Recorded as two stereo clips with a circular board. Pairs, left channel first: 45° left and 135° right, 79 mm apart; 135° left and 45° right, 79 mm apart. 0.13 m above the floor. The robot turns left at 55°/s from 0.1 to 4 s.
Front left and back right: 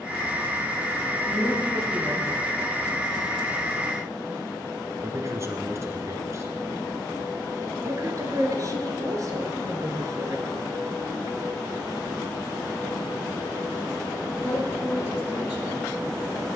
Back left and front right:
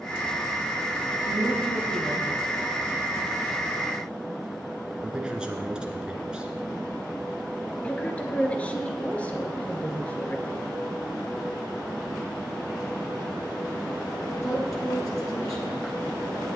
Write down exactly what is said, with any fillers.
The pictures are most of the papers. You got to her that she also told me for it. Well,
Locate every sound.
1.2 s a woman speaking: 25° right, 4.5 m; by 2.8 s 110° right, 4.5 m
5.0 s a man speaking: 120° right, 1.7 m
7.8 s a woman speaking: 160° right, 1.6 m
14.4 s a woman speaking: 100° left, 3 m